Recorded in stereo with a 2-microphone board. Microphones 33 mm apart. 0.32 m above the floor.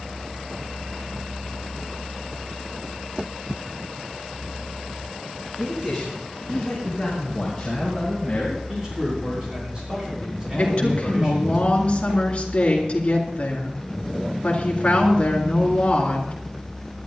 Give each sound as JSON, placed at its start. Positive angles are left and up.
{"t": 5.6, "sound": "a man speaking", "side_deg": -5, "distance_m": 4.0}
{"t": 8.7, "sound": "a man speaking", "side_deg": -25, "distance_m": 8.0}
{"t": 10.6, "sound": "a woman speaking", "side_deg": 40, "distance_m": 3.5}